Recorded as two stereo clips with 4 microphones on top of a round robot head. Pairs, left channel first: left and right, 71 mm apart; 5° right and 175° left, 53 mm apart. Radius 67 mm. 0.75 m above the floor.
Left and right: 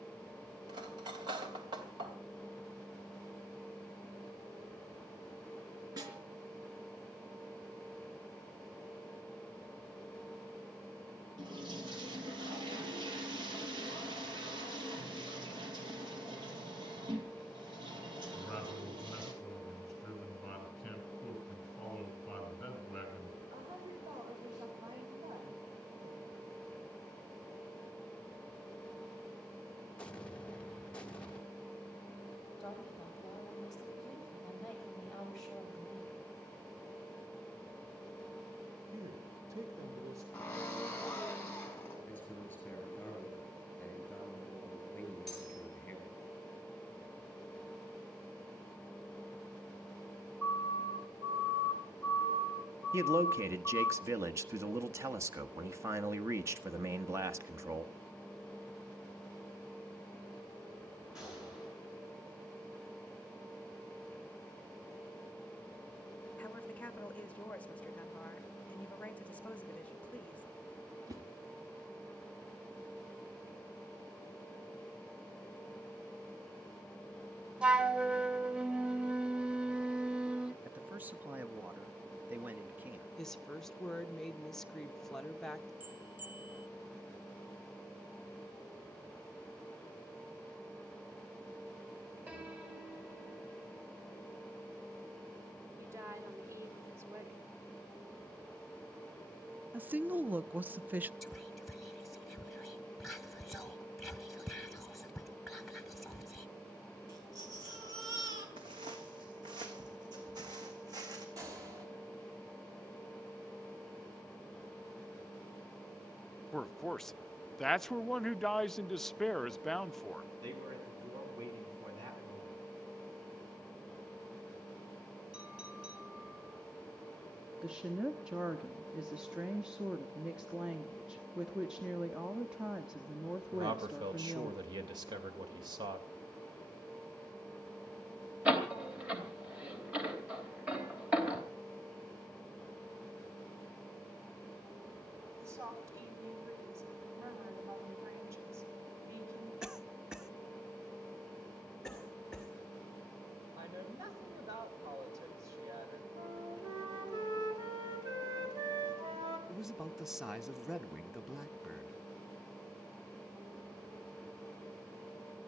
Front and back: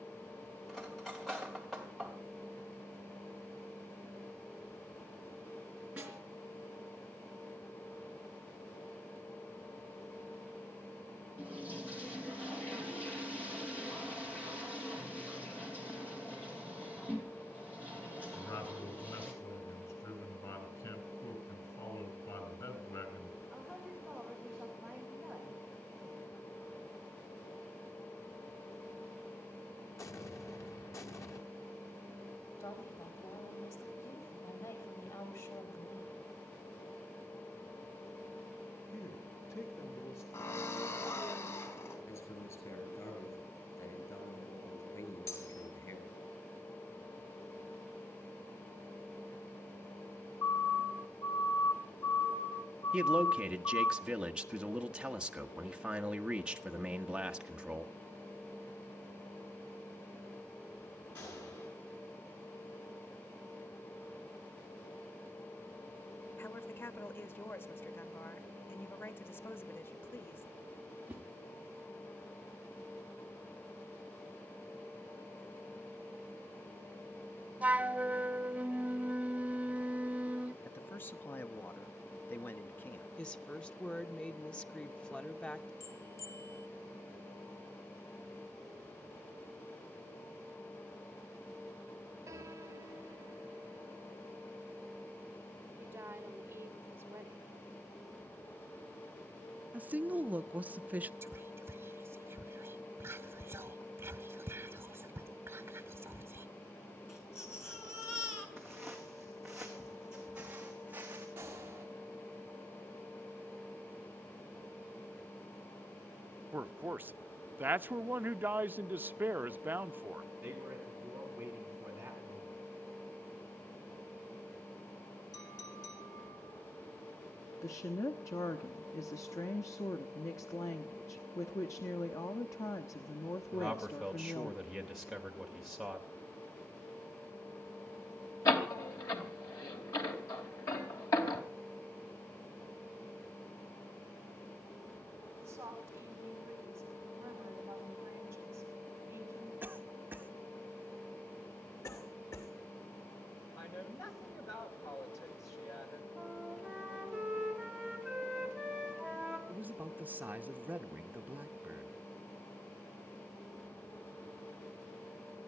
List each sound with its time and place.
0.7 s cutlery clinking: 90° right, 3 m
6.0 s a snare drum: 110° right, 4.5 m
11.4 s a toilet flushing: 75° right, 3.5 m
18.3 s a man speaking: 5° left, 7.5 m
23.5 s a woman speaking: 90° right, 3.5 m
30.0 s an explosion: 15° left, 1.1 m
32.6 s a woman speaking: 5° left, 6 m
38.9 s a man speaking: 45° right, 2.5 m
40.3 s a drill: 15° left, 5 m
42.1 s a man speaking: 20° left, 8.5 m
45.3 s cutlery clinking: 5° left, 8.5 m
50.4 s a siren: 10° right, 8 m; by 53.9 s 15° left, 9.5 m
52.9 s a man speaking: 120° right, 1.5 m
61.1 s a gunshot: 10° right, 10 m
66.4 s a woman speaking: 25° left, 1.3 m
71.1 s a whoosh: 115° right, 3 m
77.6 s a flute: 155° right, 0.5 m
80.7 s a man speaking: 35° right, 0.9 m
83.2 s a woman speaking: 20° left, 0.9 m
85.8 s a bell: 25° right, 0.8 m
92.3 s a piano: 155° right, 4 m
95.8 s a woman speaking: 135° right, 2.5 m
99.7 s a woman speaking: 145° right, 0.6 m
101.2 s whispering: 175° left, 0.8 m
107.1 s a baby crying: 55° right, 4.5 m
108.6 s footsteps: 85° right, 3 m; by 111.3 s 120° right, 2.5 m
111.4 s a gunshot: 125° right, 6 m
116.5 s a man speaking: 170° left, 0.5 m
120.4 s a man speaking: 115° right, 9 m
125.3 s a clink: 10° right, 5.5 m
127.6 s a woman speaking: 10° right, 1.1 m
133.5 s a man speaking: 95° right, 2.5 m
138.4 s a door slam: 15° right, 3 m
145.4 s a woman speaking: 135° right, 5.5 m
149.6 s a cough: 165° right, 0.9 m
151.8 s a cough: 5° left, 2 m
153.6 s a woman speaking: 45° right, 3 m
156.2 s a flute: 90° right, 3 m
159.5 s a man speaking: 170° right, 0.8 m